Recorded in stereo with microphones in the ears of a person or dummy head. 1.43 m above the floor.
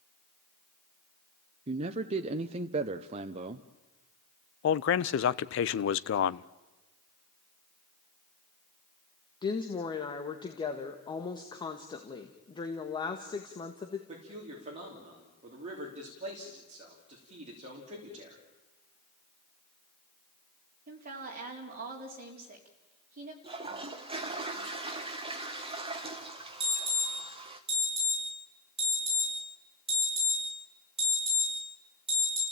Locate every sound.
1.7 s a man speaking: 30° right (ahead or behind), 0.8 m
4.6 s a man speaking: 65° left (ahead or behind), 0.7 m
9.4 s a woman speaking: 25° left (ahead or behind), 1.5 m
14.1 s a man speaking: 40° right (ahead or behind), 3.5 m
20.9 s a woman speaking: 50° right (ahead or behind), 3.5 m
23.4 s a toilet flushing: 30° right (ahead or behind), 1.5 m
26.6 s an alarm: 35° right (ahead or behind), 7 m